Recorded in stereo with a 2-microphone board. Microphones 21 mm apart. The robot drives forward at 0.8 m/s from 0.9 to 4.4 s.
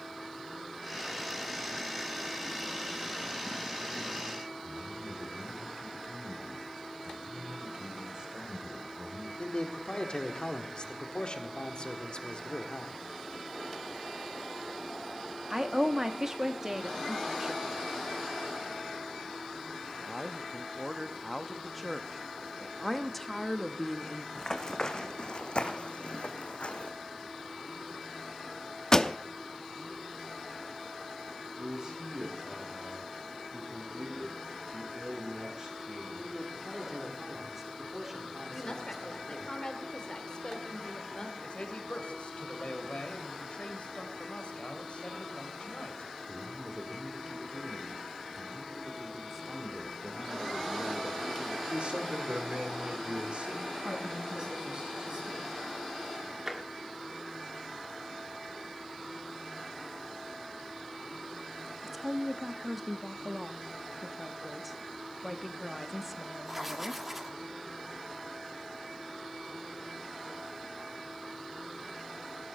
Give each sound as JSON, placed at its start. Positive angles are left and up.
{"t": 4.6, "sound": "a man speaking", "side_deg": -40, "distance_m": 2.0}
{"t": 9.4, "sound": "a man speaking", "side_deg": 45, "distance_m": 1.3}
{"t": 15.5, "sound": "a woman speaking", "side_deg": -20, "distance_m": 1.0}
{"t": 20.0, "sound": "a man speaking", "side_deg": 0, "distance_m": 0.7}
{"t": 22.8, "sound": "a woman speaking", "side_deg": 10, "distance_m": 0.8}
{"t": 24.4, "sound": "running footsteps", "side_deg": 25, "distance_m": 1.7}
{"t": 28.9, "sound": "a pop", "side_deg": 25, "distance_m": 0.6}
{"t": 31.6, "sound": "a man speaking", "side_deg": -40, "distance_m": 9.0}
{"t": 36.2, "sound": "a man speaking", "side_deg": -15, "distance_m": 2.0}
{"t": 38.5, "sound": "a woman speaking", "side_deg": 45, "distance_m": 2.5}
{"t": 41.4, "sound": "a man speaking", "side_deg": 60, "distance_m": 3.0}
{"t": 46.3, "sound": "a man speaking", "side_deg": -10, "distance_m": 2.0}
{"t": 51.6, "sound": "a man speaking", "side_deg": -60, "distance_m": 2.5}
{"t": 53.8, "sound": "a woman speaking", "side_deg": -50, "distance_m": 7.5}
{"t": 56.5, "sound": "tapping", "side_deg": -15, "distance_m": 1.5}
{"t": 61.8, "sound": "a woman speaking", "side_deg": 0, "distance_m": 0.7}
{"t": 66.5, "sound": "writing", "side_deg": -10, "distance_m": 1.4}